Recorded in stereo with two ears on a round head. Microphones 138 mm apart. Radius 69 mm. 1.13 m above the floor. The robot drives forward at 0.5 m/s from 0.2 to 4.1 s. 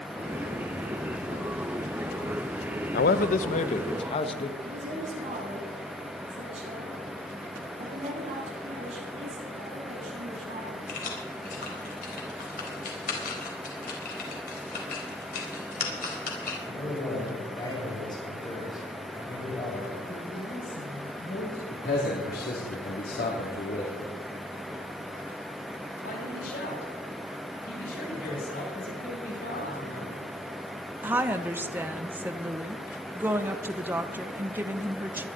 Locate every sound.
2.9 s a man speaking: 65° left (ahead or behind), 0.7 m; by 4.5 s 35° left (ahead or behind), 1.0 m
4.6 s a woman speaking: 45° right (ahead or behind), 9.5 m
10.9 s keys jangling: 55° left (ahead or behind), 4 m
16.6 s a man speaking: 25° left (ahead or behind), 8 m
20.1 s a woman speaking: 60° left (ahead or behind), 5 m
21.7 s a man speaking: 60° left (ahead or behind), 2.5 m
26.0 s a man speaking: 65° left (ahead or behind), 8 m
31.0 s a woman speaking: 10° right (ahead or behind), 0.8 m